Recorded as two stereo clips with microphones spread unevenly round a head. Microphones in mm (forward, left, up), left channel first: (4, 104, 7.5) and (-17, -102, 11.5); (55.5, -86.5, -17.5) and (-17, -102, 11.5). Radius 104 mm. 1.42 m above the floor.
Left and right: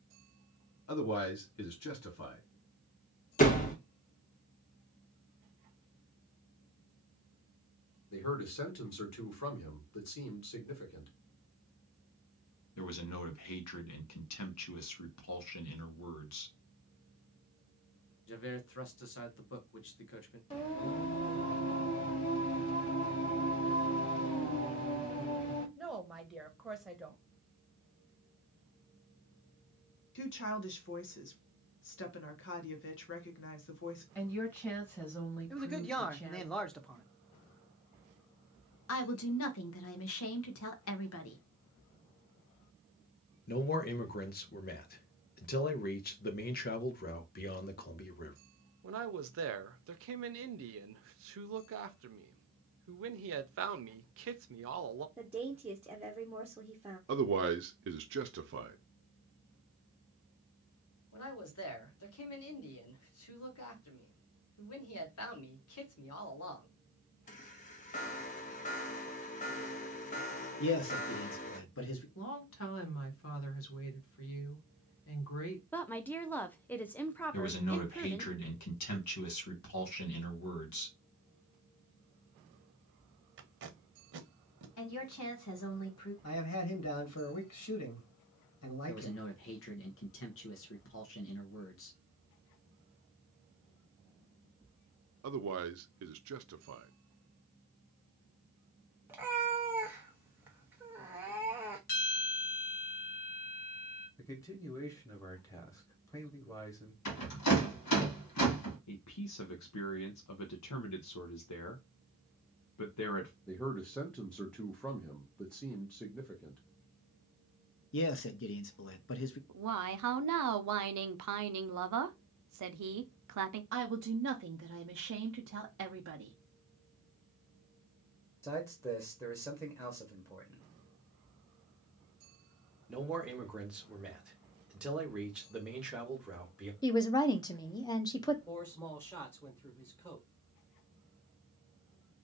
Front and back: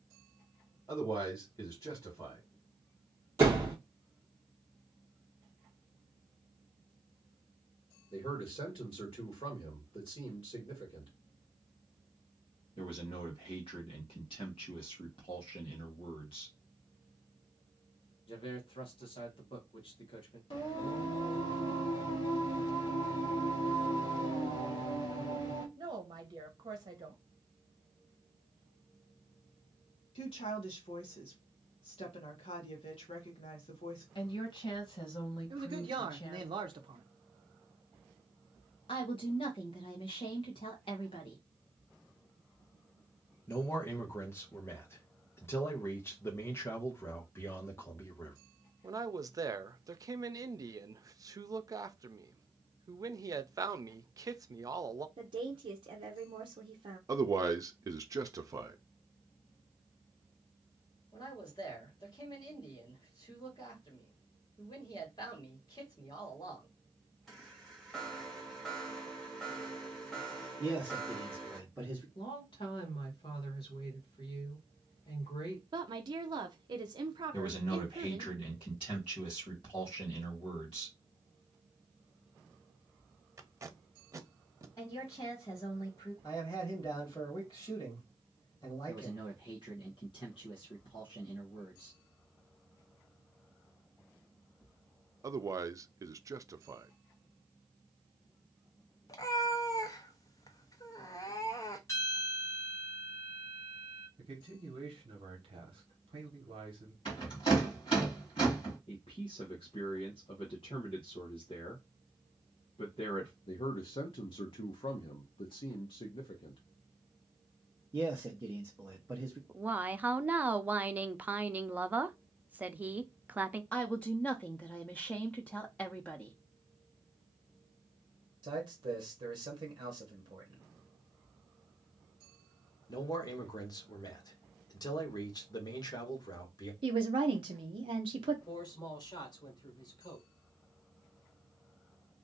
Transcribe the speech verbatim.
Otherwise, it is justified. They heard a sentence or two from him that seemed significant. There was a note of hatred and contemptuous repulsion in her words. Javert thrust aside the book which the coachman... No, my dear, of course I don't. Two childish voices. Stepan Arkadyevitch recognized the voice. And your chance has only... It was a good yarn, and they enlarged upon it. I will do nothing that I am ashamed to tell everybody. No more immigrants were met until I reached the main traveled route beyond the Columbia River. When I was there, there came an Indian to look after me, who, when he had found me, kicked me all along. The daintiest of every morsel he found. Otherwise, it is justified. When I was there, there came an Indian to look after me, who, when he had found me, kicked me all along. Yes, indeed, but his... Long time my father has waited for you, and great... But, my dear love, it is improper... There was a note of hatred and contemptuous repulsion in her words. And your chance has only proved... I have had him down for a week's shooting, and like There was him. a note of hatred and contemptuous repulsion in her words. Otherwise, it is justified. The continuation of our task plainly lies in... A piece of experience of a determinate sort is there, but there it... They heard a sentence or two from him that seemed significant. Yes, said Gideon Spilett, but his... Why, how now, whining, pining lover, said he, clapping. I will do nothing that I am ashamed to tell everybody. Besides this, there is something else of importance. No more immigrants were met until I reached the main traveled route beyond... He was writing to me, and she put... Four small shots went through his coat.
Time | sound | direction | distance
0.9 | a man speaking | 70° left | 1.5 m
3.4 | a door slam | 135° left | 0.9 m
8.1 | a man speaking | 75° left | 1.4 m
12.8 | a man speaking | 75° left | 0.9 m
18.3 | a man speaking | 50° left | 0.8 m
20.5 | singing | 20° left | 1.3 m
25.8 | a woman speaking | 175° left | 0.9 m
30.1 | a woman speaking | 45° left | 0.8 m
34.1 | a woman speaking | straight ahead | 1.5 m
35.5 | a man speaking | 170° left | 0.6 m
38.9 | a woman speaking | 55° left | 0.7 m
43.5 | a man speaking | 50° left | 0.6 m
48.8 | a man speaking | 125° right | 0.6 m
55.2 | a woman speaking | straight behind | 0.6 m
57.1 | a man speaking | 115° right | 0.6 m
61.1 | a man speaking | 65° left | 1.3 m
67.3 | a chime | 125° left | 0.6 m
70.6 | a man speaking | 115° left | 0.9 m
72.2 | a woman speaking | 55° left | 1.1 m
75.7 | a woman speaking | 165° left | 0.5 m
77.3 | a man speaking | 80° left | 1.5 m
83.4 | tape being pulled | 130° right | 0.8 m
84.8 | a woman speaking | 80° left | 1.5 m
86.2 | a man speaking | 75° left | 1.5 m
88.9 | a man speaking | 65° left | 0.6 m
95.2 | a man speaking | 120° right | 0.5 m
99.1 | a cat meowing | 25° right | 0.7 m
101.9 | a bell | 80° left | 1.2 m
104.2 | a man speaking | 160° left | 1.1 m
107.0 | a rattle | 75° left | 1.7 m
108.9 | a man speaking | 75° left | 0.6 m
113.5 | a man speaking | straight ahead | 0.6 m
117.9 | a man speaking | 110° left | 0.6 m
119.5 | a woman speaking | 100° right | 0.6 m
123.7 | a woman speaking | 70° right | 0.6 m
128.4 | a man speaking | 165° left | 0.9 m
132.9 | a man speaking | 10° right | 0.9 m
136.8 | a woman speaking | 155° left | 0.5 m
138.5 | a man speaking | 5° left | 1.3 m